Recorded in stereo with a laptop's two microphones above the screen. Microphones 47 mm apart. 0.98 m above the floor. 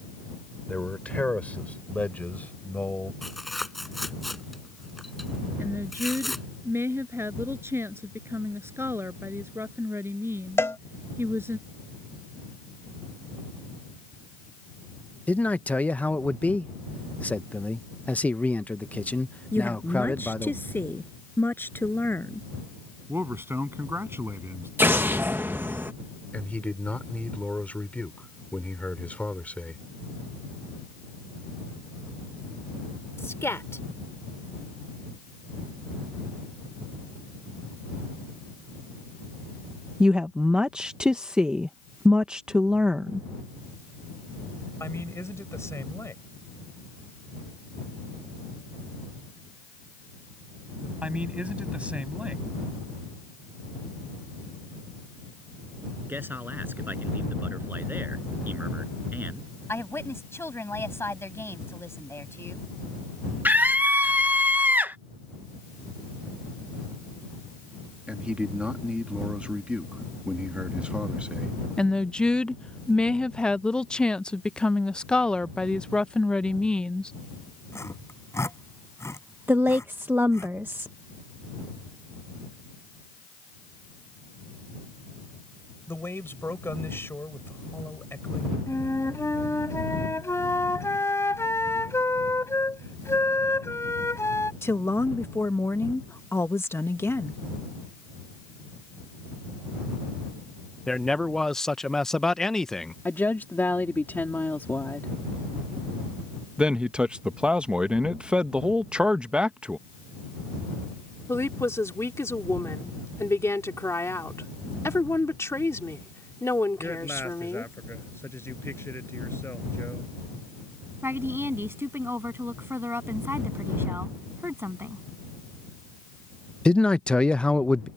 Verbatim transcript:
There were terraces, ledges, knoll. And though Jude may have had little chance of becoming a scholar by these rough and ready means, he was in... Didn't I tell you how it would be? Said Billy, as he re-entered the kitchen, you now crowded by the... You have much to see, much to learn. Wolverstone congratulated him. And he did not need Laura's rebuke when he heard his father say, Scat. You have much to see, much to learn. I mean, isn't it the same length? I mean, isn't it the same length? Guess I'll ask if I can leave the butterfly there, he murmured, and... I have witnessed children lay aside their games to listen thereto. And he did not need Laura's rebuke when he heard his father say, And though Jude may have had little chance of becoming a scholar by these rough and ready means, the lake slumbers. The waves broke on this shore with hollow echoing. Till long before morning, all was done again. There never was such a mess about anything. I judged the valley to be ten miles wide. Then he touched the plasmoid and it fed the whole charge back to him. Philippe was as weak as a woman and began to cry out, Everyone betrays me. No one cares for me. Africa, such as you pictured it to yourself, Joe. Raggedy Andy, stooping over to look further up inside the pretty shell, heard something. Didn't I tell you how it would be?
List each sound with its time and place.
0.7 s a man speaking: 30° left (ahead or behind); by 3.1 s 40° left (ahead or behind)
3.2 s tearing paper: centre (ahead or behind)
5.6 s a woman speaking: 60° right (ahead or behind)
10.6 s a cowbell: 65° left (ahead or behind)
15.3 s a man speaking: 35° left (ahead or behind)
19.5 s a woman speaking: 50° left (ahead or behind)
23.1 s a man speaking: 60° right (ahead or behind)
24.8 s an explosion: 50° right (ahead or behind)
26.3 s a man speaking: 35° left (ahead or behind)
33.2 s a woman speaking: 70° left (ahead or behind)
40.0 s a woman speaking: 20° right (ahead or behind)
44.8 s a man speaking: 80° left
51.0 s a man speaking: 25° right (ahead or behind)
56.0 s a man speaking: 45° right (ahead or behind)
59.7 s a woman speaking: 65° left (ahead or behind)
63.5 s a scream: 40° right (ahead or behind)
68.1 s a man speaking: 25° right (ahead or behind)
71.8 s a woman speaking: 20° left (ahead or behind)
77.7 s sawing: 85° left
79.5 s a woman speaking: 50° right (ahead or behind)
85.9 s a man speaking: 60° left (ahead or behind)
88.7 s a flute: 80° left
94.6 s a woman speaking: 65° left (ahead or behind)
100.9 s a man speaking: 10° left (ahead or behind)
103.0 s a woman speaking: 45° left (ahead or behind)
106.6 s a man speaking: 20° right (ahead or behind)
111.3 s a woman speaking: 85° left
116.8 s a man speaking: 65° left (ahead or behind)
121.0 s a woman speaking: 60° right (ahead or behind)
126.7 s a man speaking: 20° left (ahead or behind)